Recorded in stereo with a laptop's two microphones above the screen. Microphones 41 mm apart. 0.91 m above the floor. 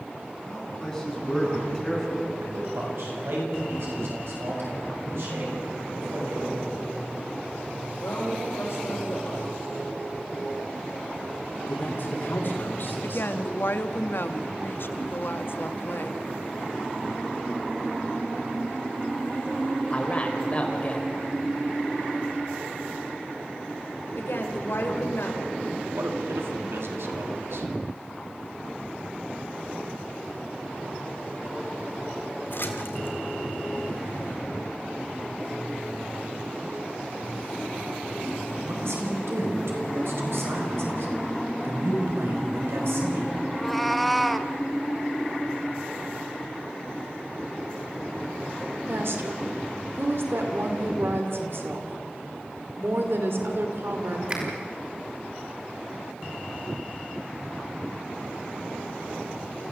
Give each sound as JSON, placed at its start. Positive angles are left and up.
{"t": 0.5, "sound": "a man speaking", "side_deg": 10, "distance_m": 9.5}
{"t": 2.4, "sound": "a man speaking", "side_deg": -70, "distance_m": 7.0}
{"t": 8.0, "sound": "a woman speaking", "side_deg": 75, "distance_m": 4.0}
{"t": 11.7, "sound": "a man speaking", "side_deg": 70, "distance_m": 3.0}
{"t": 13.0, "sound": "a woman speaking", "side_deg": 60, "distance_m": 1.1}
{"t": 19.9, "sound": "a man speaking", "side_deg": 30, "distance_m": 4.5}
{"t": 24.1, "sound": "a woman speaking", "side_deg": 65, "distance_m": 4.5}
{"t": 25.8, "sound": "a man speaking", "side_deg": -70, "distance_m": 2.5}
{"t": 32.5, "sound": "a splash", "side_deg": 60, "distance_m": 2.5}
{"t": 38.6, "sound": "a man speaking", "side_deg": -75, "distance_m": 5.0}
{"t": 43.5, "sound": "a cat meowing", "side_deg": 0, "distance_m": 1.1}
{"t": 48.8, "sound": "a woman speaking", "side_deg": -65, "distance_m": 2.5}
{"t": 54.3, "sound": "a finger snap", "side_deg": -25, "distance_m": 4.0}